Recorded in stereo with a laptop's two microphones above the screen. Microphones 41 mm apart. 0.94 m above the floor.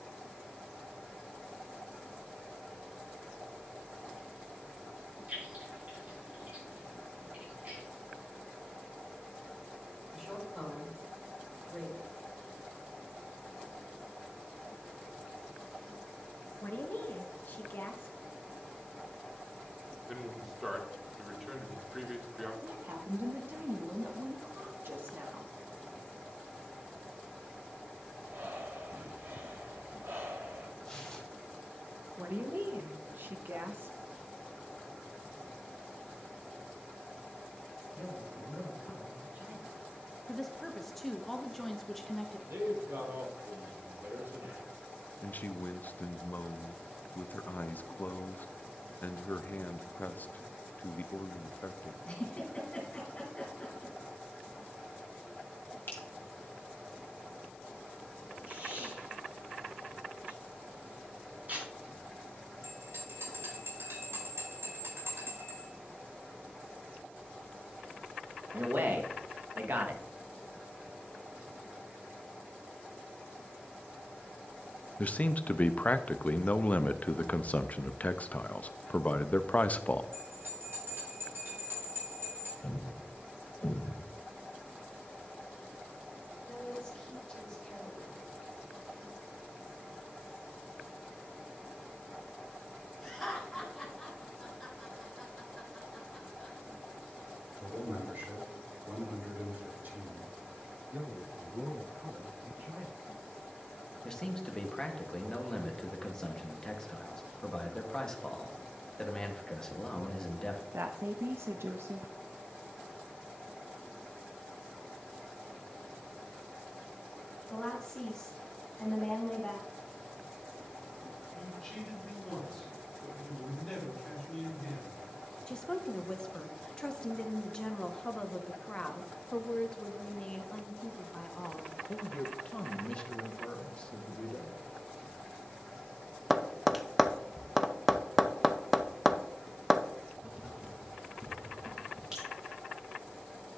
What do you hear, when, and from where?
5.3 s keys jangling: 40° right (ahead or behind), 5.5 m
10.1 s a woman speaking: 10° right (ahead or behind), 3 m
16.6 s a woman speaking: 55° left (ahead or behind), 1.2 m
20.1 s a man speaking: 5° right (ahead or behind), 2 m
22.6 s a woman speaking: 60° right (ahead or behind), 1.7 m
28.2 s breathing: 65° right (ahead or behind), 1.6 m
30.8 s tearing paper: 20° left (ahead or behind), 4.5 m
32.2 s a woman speaking: 55° right (ahead or behind), 1.1 m
37.9 s a man speaking: 50° right (ahead or behind), 4.5 m
40.2 s a woman speaking: 5° left (ahead or behind), 0.6 m
42.5 s a man speaking: 80° right, 4.5 m
45.2 s a man speaking: 45° left (ahead or behind), 0.6 m
52.0 s a giggle: 35° left (ahead or behind), 4.5 m
55.9 s dripping: 60° left (ahead or behind), 1.6 m
58.5 s tape being pulled: 40° right (ahead or behind), 5 m
62.6 s a bell: 80° right, 5.5 m
68.5 s a man speaking: 55° right (ahead or behind), 1.3 m
75.0 s a man speaking: 35° left (ahead or behind), 0.6 m
80.1 s a bell: 65° right (ahead or behind), 3.5 m
82.6 s a thud: 35° left (ahead or behind), 3 m
86.4 s a woman speaking: 15° left (ahead or behind), 4.5 m
93.0 s laughter: 5° left (ahead or behind), 3.5 m
97.6 s a man speaking: 50° right (ahead or behind), 4 m
100.9 s a man speaking: 60° right (ahead or behind), 4.5 m
104.0 s a man speaking: 15° left (ahead or behind), 1.1 m
110.7 s a woman speaking: 70° right (ahead or behind), 0.6 m
117.5 s a woman speaking: 20° left (ahead or behind), 2 m
121.3 s a man speaking: 10° left (ahead or behind), 4 m
125.5 s a woman speaking: 20° left (ahead or behind), 1.3 m
131.9 s a man speaking: 25° left (ahead or behind), 0.8 m
136.3 s tapping: centre (ahead or behind), 0.6 m
140.2 s writing: 30° right (ahead or behind), 3 m
142.1 s dripping: 15° right (ahead or behind), 4 m